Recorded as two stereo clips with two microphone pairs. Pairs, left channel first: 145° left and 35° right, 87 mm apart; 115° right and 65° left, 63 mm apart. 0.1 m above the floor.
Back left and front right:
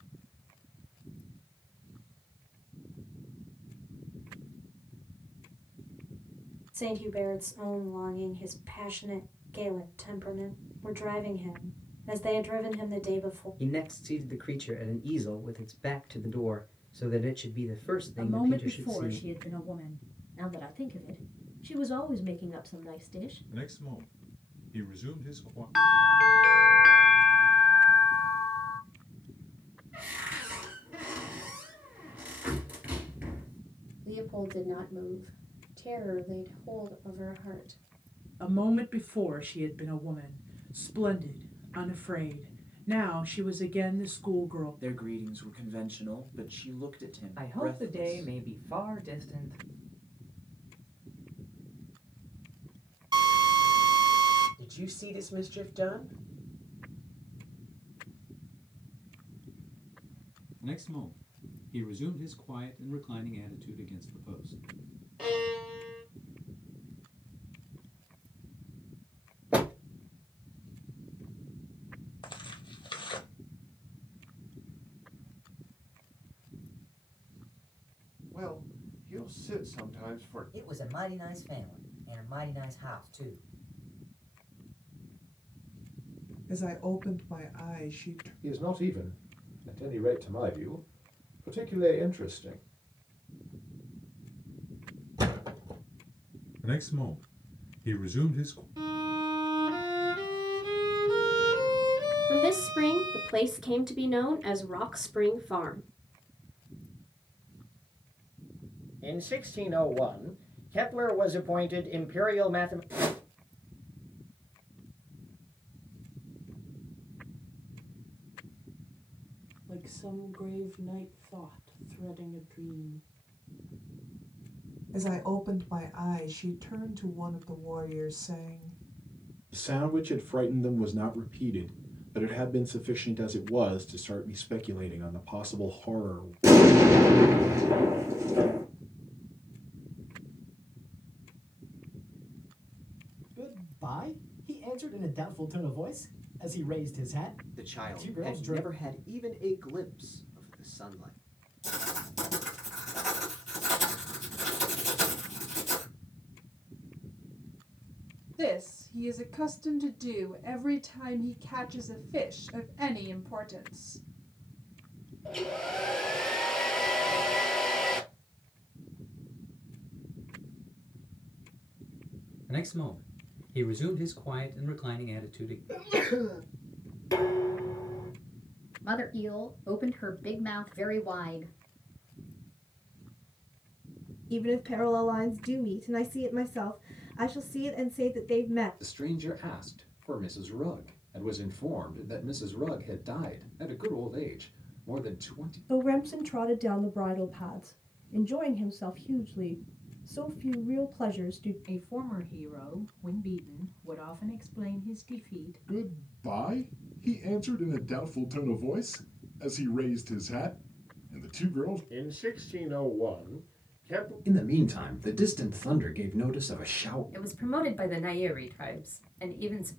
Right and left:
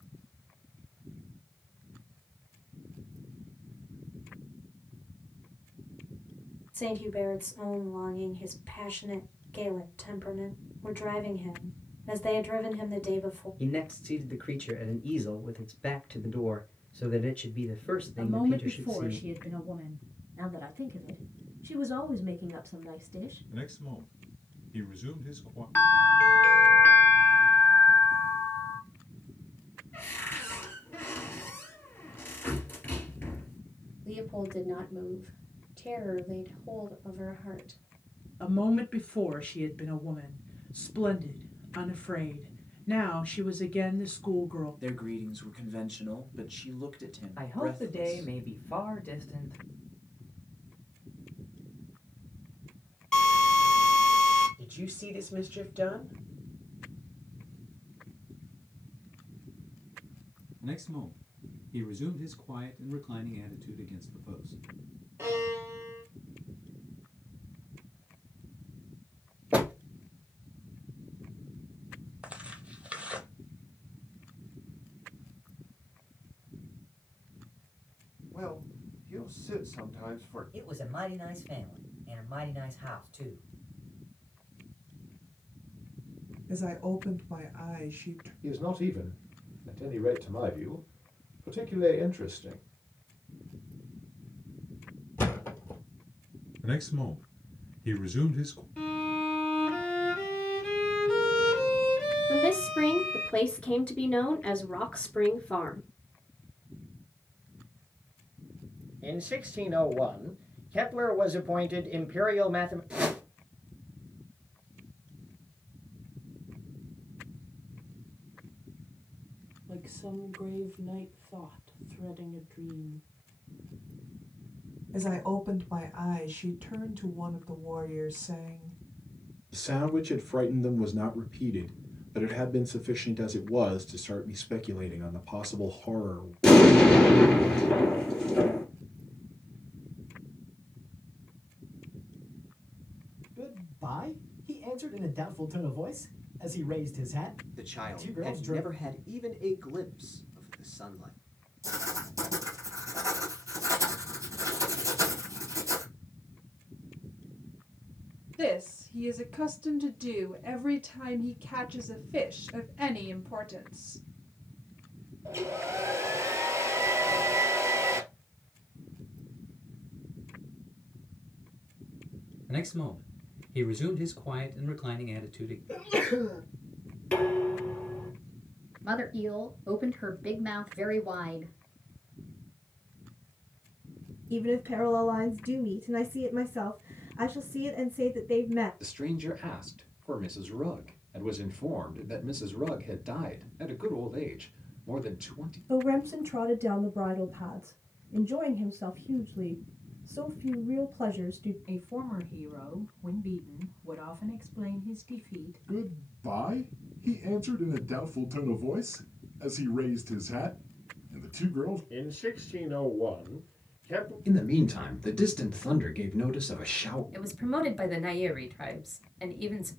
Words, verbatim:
Saint Hubert's own longing, his passionate Gaelic temperament, were driving him, as they had driven him the day before. He next seated the creature at an easel with its back to the door, so that it should be the first thing the painter should see. A moment before she had been a woman. Now that I think of it, she was always making up some nice dish. The next moment, he resumed his quiet. Leopold did not move. Terror laid hold of her heart. A moment before she had been a woman, splendid, unafraid. Now she was again the schoolgirl. Their greetings were conventional, but she looked at him. I hope breathless. The day may be far distant. Did you see this mischief done? Next moment, he resumed his quiet and reclining attitude against the post. Well, he'll sit sometimes for... It was a mighty nice family, and a mighty nice house, too. As I opened my eyes, she... He is not even, at any rate to my view, particularly interesting. The next moment, he resumed his... From this spring, the place came to be known as Rock Spring Farm. In sixteen oh one, Kepler was appointed imperial mathematician. Like some grave night thought threading a dream. As I opened my eyes, she turned to one of the warriors, saying, The sound which had frightened them was not repeated, but it had been sufficient as it was to start me speculating on the possible horror. Goodbye, he answered in a doubtful tone of voice as he raised his hat. The child had never had even a glimpse of the sunlight. This he is accustomed to do every time he catches a fish of any importance. The next moment, he resumed his quiet and reclining attitude. Mother Eel opened her big mouth very wide. Even if parallel lines do meet, and I see it myself, I shall see it and say that they've met. The stranger asked for Missus Rugg, and was informed that Missus Rugg had died at a good old age, more than twenty. Oh, Remsen trotted down the bridle paths, enjoying himself hugely. So few real pleasures do... A former hero, when beaten, would often explain his defeat. Goodbye, he answered in a doubtful tone of voice as he raised his hat, and the two girls... In sixteen oh one, Kepler... In the meantime, the distant thunder gave notice of a shout. It was promoted by the Nairi tribes, and even...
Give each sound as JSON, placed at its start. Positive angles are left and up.
{"t": 6.7, "sound": "a woman speaking", "azimuth_deg": -75, "distance_m": 1.8}
{"t": 13.6, "sound": "a man speaking", "azimuth_deg": -140, "distance_m": 1.3}
{"t": 18.2, "sound": "a woman speaking", "azimuth_deg": 105, "distance_m": 1.2}
{"t": 20.4, "sound": "a woman speaking", "azimuth_deg": 60, "distance_m": 1.7}
{"t": 23.5, "sound": "a man speaking", "azimuth_deg": -145, "distance_m": 1.5}
{"t": 25.8, "sound": "a bell", "azimuth_deg": -120, "distance_m": 1.0}
{"t": 29.9, "sound": "a cupboard door", "azimuth_deg": -90, "distance_m": 1.9}
{"t": 34.0, "sound": "a woman speaking", "azimuth_deg": -25, "distance_m": 2.0}
{"t": 38.4, "sound": "a woman speaking", "azimuth_deg": -75, "distance_m": 1.2}
{"t": 44.8, "sound": "a man speaking", "azimuth_deg": -20, "distance_m": 1.2}
{"t": 47.4, "sound": "a man speaking", "azimuth_deg": -75, "distance_m": 1.4}
{"t": 53.1, "sound": "a drill", "azimuth_deg": -35, "distance_m": 1.5}
{"t": 54.6, "sound": "a woman speaking", "azimuth_deg": 0, "distance_m": 2.0}
{"t": 60.6, "sound": "a man speaking", "azimuth_deg": 45, "distance_m": 2.5}
{"t": 65.2, "sound": "a violin", "azimuth_deg": 50, "distance_m": 2.0}
{"t": 69.5, "sound": "a door slam", "azimuth_deg": 25, "distance_m": 1.0}
{"t": 72.2, "sound": "tearing paper", "azimuth_deg": 135, "distance_m": 0.5}
{"t": 78.3, "sound": "a man speaking", "azimuth_deg": -85, "distance_m": 1.6}
{"t": 80.5, "sound": "a man speaking", "azimuth_deg": 0, "distance_m": 2.0}
{"t": 86.5, "sound": "a woman speaking", "azimuth_deg": 80, "distance_m": 1.5}
{"t": 88.4, "sound": "a man speaking", "azimuth_deg": 10, "distance_m": 2.0}
{"t": 95.2, "sound": "a thud", "azimuth_deg": -65, "distance_m": 1.3}
{"t": 96.6, "sound": "a man speaking", "azimuth_deg": 170, "distance_m": 1.5}
{"t": 98.8, "sound": "a violin", "azimuth_deg": -40, "distance_m": 1.8}
{"t": 102.3, "sound": "a woman speaking", "azimuth_deg": -110, "distance_m": 1.1}
{"t": 109.0, "sound": "a man speaking", "azimuth_deg": 10, "distance_m": 1.2}
{"t": 112.9, "sound": "a whoosh", "azimuth_deg": 5, "distance_m": 1.3}
{"t": 119.7, "sound": "a woman speaking", "azimuth_deg": 15, "distance_m": 2.5}
{"t": 124.9, "sound": "a woman speaking", "azimuth_deg": 0, "distance_m": 2.5}
{"t": 129.5, "sound": "a man speaking", "azimuth_deg": -30, "distance_m": 1.5}
{"t": 136.4, "sound": "an explosion", "azimuth_deg": -40, "distance_m": 1.6}
{"t": 143.4, "sound": "a man speaking", "azimuth_deg": 20, "distance_m": 2.5}
{"t": 147.6, "sound": "a man speaking", "azimuth_deg": 5, "distance_m": 1.1}
{"t": 151.6, "sound": "writing", "azimuth_deg": 55, "distance_m": 1.6}
{"t": 158.4, "sound": "a woman speaking", "azimuth_deg": 5, "distance_m": 1.7}
{"t": 165.2, "sound": "a hair dryer", "azimuth_deg": 65, "distance_m": 0.7}
{"t": 172.5, "sound": "a man speaking", "azimuth_deg": -175, "distance_m": 1.4}
{"t": 175.7, "sound": "a sneeze", "azimuth_deg": -150, "distance_m": 1.6}
{"t": 177.1, "sound": "dishes clattering", "azimuth_deg": 180, "distance_m": 1.2}
{"t": 178.8, "sound": "a woman speaking", "azimuth_deg": 105, "distance_m": 1.1}
{"t": 184.3, "sound": "a woman speaking", "azimuth_deg": 60, "distance_m": 1.9}
{"t": 188.8, "sound": "a man speaking", "azimuth_deg": -10, "distance_m": 1.6}
{"t": 195.7, "sound": "a woman speaking", "azimuth_deg": 55, "distance_m": 1.5}
{"t": 201.7, "sound": "a woman speaking", "azimuth_deg": 45, "distance_m": 1.7}
{"t": 205.7, "sound": "a man speaking", "azimuth_deg": 60, "distance_m": 1.9}
{"t": 211.9, "sound": "a man speaking", "azimuth_deg": -90, "distance_m": 1.9}
{"t": 214.2, "sound": "a man speaking", "azimuth_deg": -60, "distance_m": 1.3}
{"t": 217.1, "sound": "a woman speaking", "azimuth_deg": 155, "distance_m": 1.1}